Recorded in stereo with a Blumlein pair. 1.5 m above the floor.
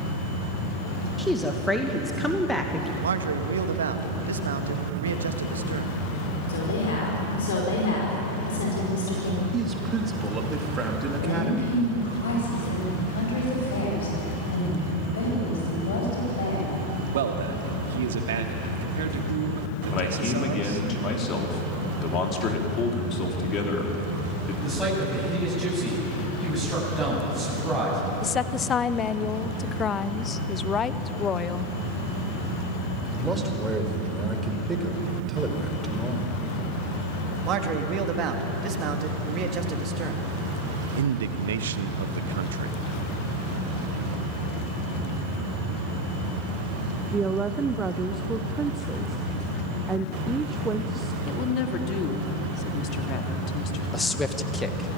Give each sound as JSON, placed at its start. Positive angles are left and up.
{"t": 1.2, "sound": "a woman speaking", "azimuth_deg": 0, "distance_m": 1.9}
{"t": 3.0, "sound": "a man speaking", "azimuth_deg": -70, "distance_m": 2.0}
{"t": 6.5, "sound": "a woman speaking", "azimuth_deg": 60, "distance_m": 5.5}
{"t": 9.5, "sound": "a man speaking", "azimuth_deg": -20, "distance_m": 3.0}
{"t": 11.2, "sound": "a woman speaking", "azimuth_deg": 60, "distance_m": 9.5}
{"t": 17.1, "sound": "a man speaking", "azimuth_deg": -60, "distance_m": 3.0}
{"t": 19.9, "sound": "a man speaking", "azimuth_deg": 30, "distance_m": 4.5}
{"t": 24.6, "sound": "a man speaking", "azimuth_deg": 5, "distance_m": 8.5}
{"t": 28.2, "sound": "a woman speaking", "azimuth_deg": 20, "distance_m": 1.0}
{"t": 33.0, "sound": "a man speaking", "azimuth_deg": -10, "distance_m": 4.5}
{"t": 37.4, "sound": "a man speaking", "azimuth_deg": -35, "distance_m": 3.0}
{"t": 41.0, "sound": "a man speaking", "azimuth_deg": -60, "distance_m": 1.0}
{"t": 47.1, "sound": "a woman speaking", "azimuth_deg": -15, "distance_m": 0.8}
{"t": 51.3, "sound": "a woman speaking", "azimuth_deg": 35, "distance_m": 2.5}
{"t": 53.9, "sound": "a man speaking", "azimuth_deg": 10, "distance_m": 1.6}